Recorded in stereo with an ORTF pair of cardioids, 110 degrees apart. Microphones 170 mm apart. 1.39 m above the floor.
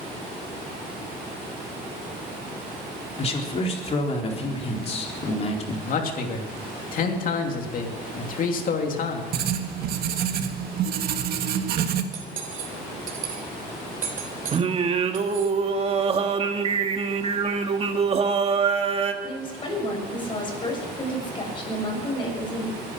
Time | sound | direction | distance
3.2 | a man speaking | 35° left | 4 m
5.9 | a man speaking | 55° left | 3 m
9.3 | writing | 65° right | 1.6 m
12.1 | cutlery clinking | 55° right | 3.5 m
14.5 | singing | 35° right | 1.7 m
19.2 | a woman speaking | 30° left | 7 m